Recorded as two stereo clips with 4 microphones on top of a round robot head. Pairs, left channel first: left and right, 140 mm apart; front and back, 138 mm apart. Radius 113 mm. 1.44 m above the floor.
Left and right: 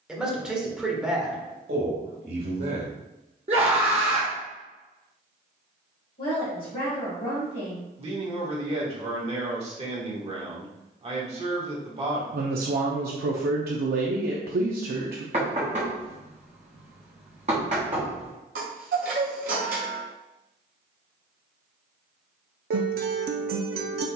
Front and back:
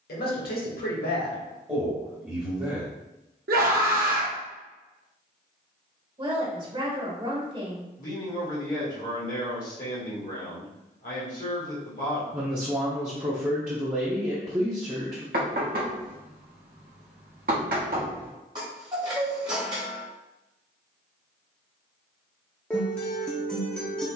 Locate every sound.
0.1 s a man speaking: 5° right, 1.4 m
1.7 s a man speaking: 95° right, 1.7 m
3.5 s a scream: 150° right, 0.8 m
6.2 s a woman speaking: 130° left, 1.8 m
8.0 s a man speaking: 45° right, 1.5 m
12.3 s a man speaking: 105° right, 0.5 m
15.3 s knocking: 145° right, 0.9 m
18.6 s a chime: 110° right, 0.7 m
22.7 s a guitar: 85° right, 0.5 m